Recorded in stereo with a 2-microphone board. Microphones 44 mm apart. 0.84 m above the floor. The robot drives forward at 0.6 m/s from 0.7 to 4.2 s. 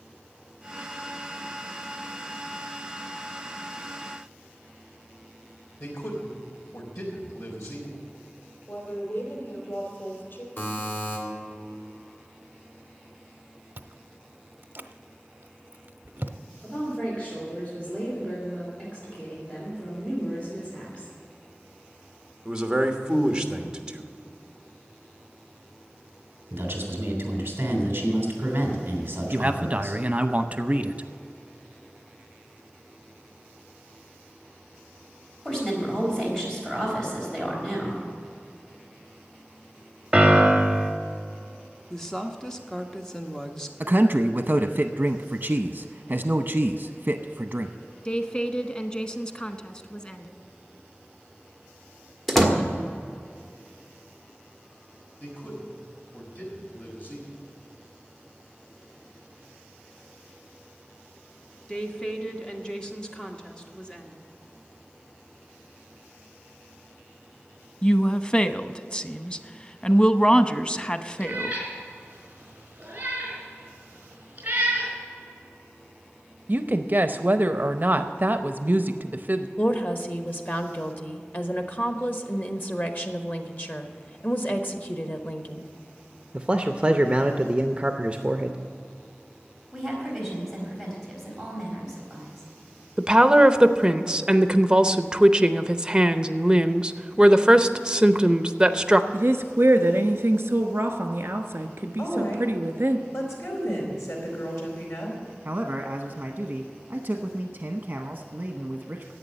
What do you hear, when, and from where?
5.8 s a man speaking: 80° left, 3.5 m
8.7 s a woman speaking: 55° left (ahead or behind), 3.5 m
10.6 s a buzzer: 55° left (ahead or behind), 3.5 m
13.8 s chewing: 50° right (ahead or behind), 0.7 m
16.6 s a woman speaking: 25° left (ahead or behind), 3.5 m
22.4 s a man speaking: 15° right (ahead or behind), 1.3 m
26.5 s a man speaking: 45° right (ahead or behind), 3.5 m
29.3 s a man speaking: 30° right (ahead or behind), 0.7 m
35.5 s a woman speaking: 10° left (ahead or behind), 4 m
40.1 s a piano: 20° right (ahead or behind), 1.2 m
41.9 s a woman speaking: 10° left (ahead or behind), 0.8 m
43.8 s a man speaking: 40° right (ahead or behind), 0.6 m
48.0 s a woman speaking: 30° left (ahead or behind), 0.9 m
52.3 s a door slam: centre (ahead or behind), 1.5 m
55.2 s a man speaking: 40° left (ahead or behind), 4 m
61.7 s a woman speaking: 20° left (ahead or behind), 1.4 m
67.8 s a woman speaking: 25° left (ahead or behind), 0.6 m
71.2 s a cat meowing: 35° right (ahead or behind), 4.5 m
76.5 s a woman speaking: 40° right (ahead or behind), 0.5 m
79.6 s a woman speaking: 45° left (ahead or behind), 1.1 m
86.3 s a man speaking: 25° right (ahead or behind), 0.6 m
89.7 s a woman speaking: centre (ahead or behind), 4 m
93.0 s a woman speaking: 15° right (ahead or behind), 0.6 m
99.1 s a woman speaking: 60° right (ahead or behind), 1.2 m
102.0 s a woman speaking: 75° left (ahead or behind), 4.5 m
105.5 s a man speaking: 40° right (ahead or behind), 0.9 m